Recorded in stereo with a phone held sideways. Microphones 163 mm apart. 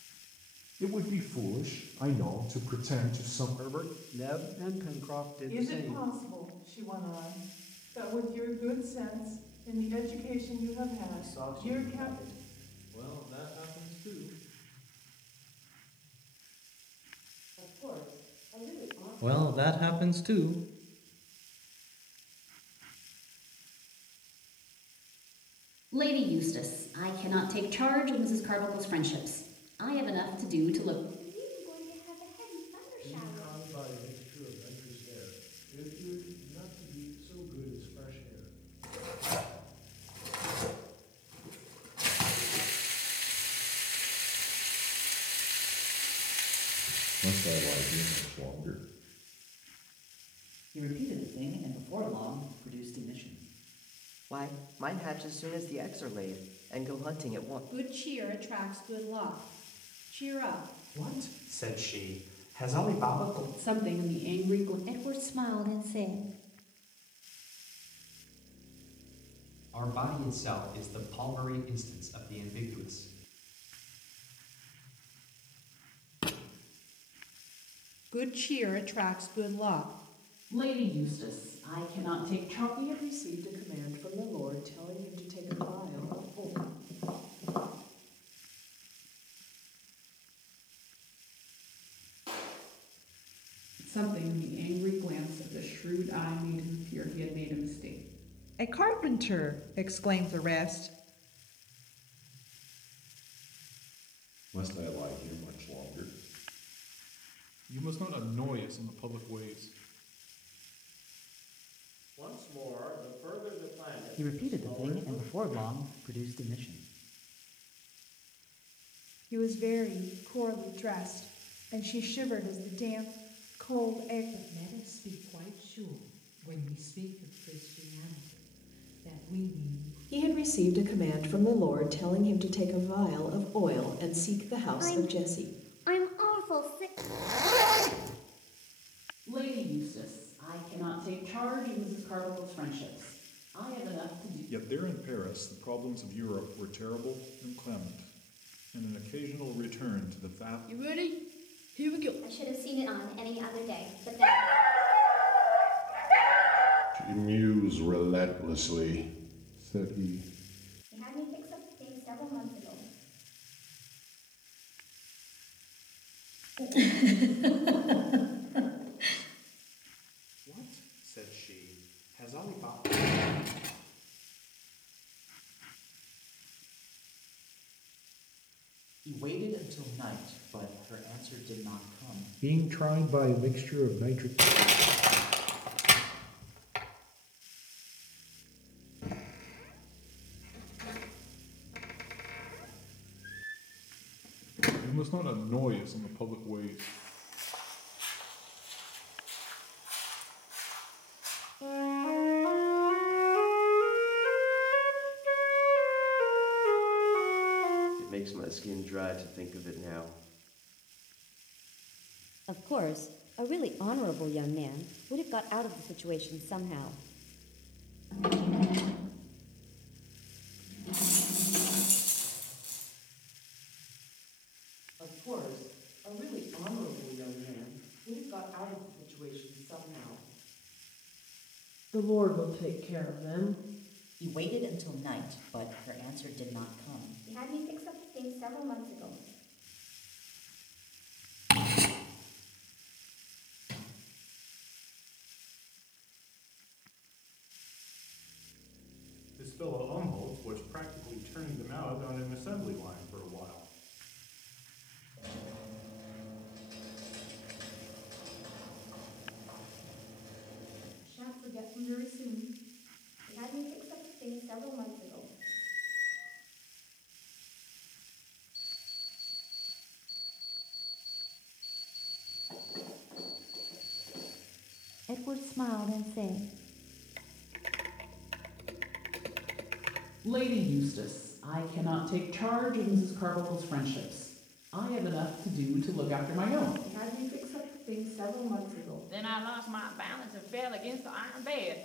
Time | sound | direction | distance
0.8 | a man speaking | 20° right (ahead or behind) | 1.0 m
3.6 | a man speaking | 5° left (ahead or behind) | 1.3 m
5.5 | a woman speaking | 20° left (ahead or behind) | 5.5 m
11.2 | a man speaking | 25° left (ahead or behind) | 4 m
12.9 | a man speaking | 65° left (ahead or behind) | 2 m
17.6 | a woman speaking | 25° left (ahead or behind) | 3.5 m
19.2 | a man speaking | 75° right (ahead or behind) | 0.8 m
25.9 | a woman speaking | 75° right (ahead or behind) | 2.5 m
31.1 | a woman speaking | 45° left (ahead or behind) | 3 m
33.0 | a man speaking | 25° left (ahead or behind) | 5.5 m
38.8 | tearing paper | 25° right (ahead or behind) | 3 m
42.0 | frying | 85° right | 3 m
47.2 | a man speaking | 45° right (ahead or behind) | 0.9 m
50.7 | a man speaking | 55° right (ahead or behind) | 3 m
54.3 | a man speaking | 5° right (ahead or behind) | 1.3 m
57.7 | a woman speaking | 45° right (ahead or behind) | 2 m
61.0 | a man speaking | 20° left (ahead or behind) | 3.5 m
63.5 | a woman speaking | 55° right (ahead or behind) | 2.5 m
64.9 | a woman speaking | 60° right (ahead or behind) | 1.4 m
69.7 | a man speaking | 50° left (ahead or behind) | 3.5 m
76.2 | writing | 25° left (ahead or behind) | 0.8 m
78.1 | a woman speaking | 55° left (ahead or behind) | 0.9 m
80.5 | a woman speaking | 10° left (ahead or behind) | 6.5 m
82.8 | a woman speaking | 20° right (ahead or behind) | 2.5 m
85.5 | tapping | 25° left (ahead or behind) | 1.0 m
92.3 | a gunshot | 35° right (ahead or behind) | 2.5 m
93.8 | a woman speaking | 70° right (ahead or behind) | 1.5 m
98.6 | a woman speaking | 85° left | 0.7 m
104.5 | a man speaking | 50° left (ahead or behind) | 1.5 m
107.7 | a man speaking | 55° right (ahead or behind) | 0.9 m
112.2 | a man speaking | 20° right (ahead or behind) | 4 m
114.2 | a man speaking | 5° right (ahead or behind) | 0.7 m
119.3 | a woman speaking | 75° left (ahead or behind) | 1.4 m
124.3 | a woman speaking | 60° right (ahead or behind) | 1.6 m
130.1 | a woman speaking | 40° left (ahead or behind) | 1.4 m
134.8 | a woman speaking | 55° left (ahead or behind) | 0.8 m
137.0 | a zipper | 20° right (ahead or behind) | 0.6 m
139.3 | a woman speaking | 15° right (ahead or behind) | 3.5 m
144.5 | a man speaking | 60° left (ahead or behind) | 1.3 m
150.7 | a child speaking | 70° right (ahead or behind) | 1.1 m
152.2 | a woman speaking | 30° left (ahead or behind) | 3.5 m
154.2 | a dog barking | 60° left (ahead or behind) | 1.4 m
156.9 | a man speaking | 40° right (ahead or behind) | 0.8 m
160.9 | a woman speaking | 25° left (ahead or behind) | 5 m
166.6 | a giggle | 65° right (ahead or behind) | 1.9 m
170.5 | a man speaking | 60° left (ahead or behind) | 2.5 m
172.8 | a gunshot | 60° left (ahead or behind) | 1.2 m
179.1 | a man speaking | 30° right (ahead or behind) | 2.5 m
182.4 | a man speaking | 65° right (ahead or behind) | 0.7 m
184.4 | crushing | 45° right (ahead or behind) | 1.1 m
189.0 | a door slam | 75° left (ahead or behind) | 1.0 m
194.8 | a man speaking | 50° left (ahead or behind) | 0.7 m
196.8 | footsteps | 10° left (ahead or behind) | 1.2 m
201.6 | a flute | 45° left (ahead or behind) | 1.8 m
208.0 | a man speaking | 5° right (ahead or behind) | 0.9 m
212.5 | a woman speaking | 45° left (ahead or behind) | 0.6 m
218.1 | a drawer | 50° left (ahead or behind) | 1.2 m
220.9 | a rattle | 30° left (ahead or behind) | 5.5 m
225.0 | a woman speaking | 5° right (ahead or behind) | 6.5 m
231.9 | a woman speaking | 35° left (ahead or behind) | 1.3 m
234.2 | a man speaking | 45° left (ahead or behind) | 1.8 m
237.3 | a woman speaking | centre (ahead or behind) | 4.5 m
241.5 | ticking | 80° right | 1.1 m
243.7 | a drawer | 65° right (ahead or behind) | 2.5 m
249.4 | a man speaking | 15° left (ahead or behind) | 3 m
255.2 | a squeak | 20° right (ahead or behind) | 3 m
261.0 | a woman speaking | 25° left (ahead or behind) | 5.5 m
263.3 | a woman speaking | 10° right (ahead or behind) | 5.5 m
265.4 | a squeak | 15° left (ahead or behind) | 0.7 m
268.5 | an alarm clock | 15° left (ahead or behind) | 4 m
275.1 | a woman speaking | 10° left (ahead or behind) | 0.6 m
277.2 | typing on a keyboard | 40° right (ahead or behind) | 0.6 m
280.2 | a woman speaking | 25° right (ahead or behind) | 1.5 m
286.8 | a woman speaking | 20° right (ahead or behind) | 3 m
289.1 | a woman speaking | 5° right (ahead or behind) | 1.9 m